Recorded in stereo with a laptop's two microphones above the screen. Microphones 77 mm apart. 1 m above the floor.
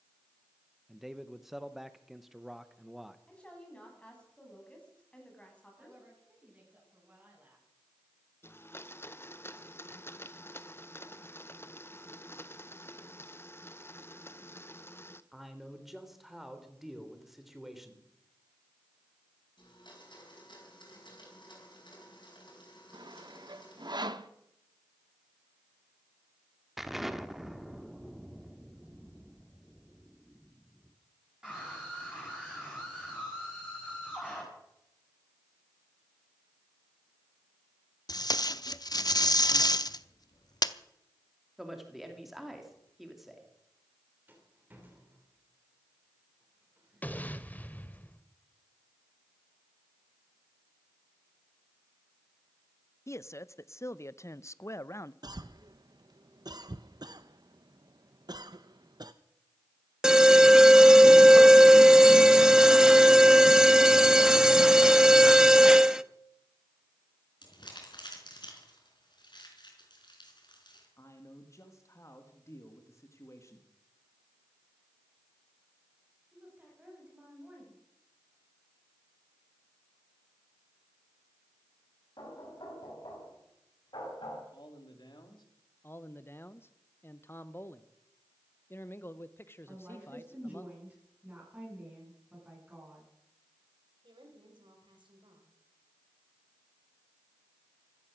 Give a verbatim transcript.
And David would settle back against a rock and watch. And shall you not ask the locusts and the grasshoppers? However, candy makes up for what I lack. I know just how to deal with the situation. So much for the enemy's eyes, he would say. He asserts that Sylvia turned square round. I know just how to deal with the situation. You look back early tomorrow morning. All in the Downs? All in the Downs and Tom Bowling. Intermingled with pictures of sea fights among... joined, not by man, but by God. The Olympians are all passing by.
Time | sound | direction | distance
0.9 | a man speaking | centre (ahead or behind) | 0.9 m
3.3 | a woman speaking | 15° left (ahead or behind) | 7.5 m
5.8 | a woman speaking | 20° right (ahead or behind) | 9 m
8.4 | a blender | 30° left (ahead or behind) | 0.8 m
15.3 | a man speaking | 5° right (ahead or behind) | 3.5 m
19.6 | a blender | 80° left | 6 m
22.9 | sawing | 65° right (ahead or behind) | 1.0 m
26.8 | an explosion | centre (ahead or behind) | 0.8 m
31.4 | a scream | 5° right (ahead or behind) | 5 m
38.1 | tape being pulled | 55° left (ahead or behind) | 0.8 m
41.6 | a woman speaking | centre (ahead or behind) | 2.5 m
44.3 | a rattle | 20° right (ahead or behind) | 3 m
47.0 | an explosion | 20° left (ahead or behind) | 1.2 m
53.1 | a man speaking | 35° left (ahead or behind) | 0.6 m
55.2 | a cough | 55° right (ahead or behind) | 0.5 m
60.0 | an alarm | 10° right (ahead or behind) | 0.7 m
67.4 | crumpling | 70° left (ahead or behind) | 4.5 m
71.0 | a man speaking | 40° left (ahead or behind) | 1.8 m
76.3 | a woman speaking | 20° right (ahead or behind) | 7 m
82.2 | knocking | 75° left (ahead or behind) | 6.5 m
84.5 | a man speaking | 65° left (ahead or behind) | 2.5 m
85.8 | a man speaking | 30° left (ahead or behind) | 0.8 m
89.7 | a woman speaking | 15° right (ahead or behind) | 8.5 m
94.0 | a woman speaking | 85° right | 5 m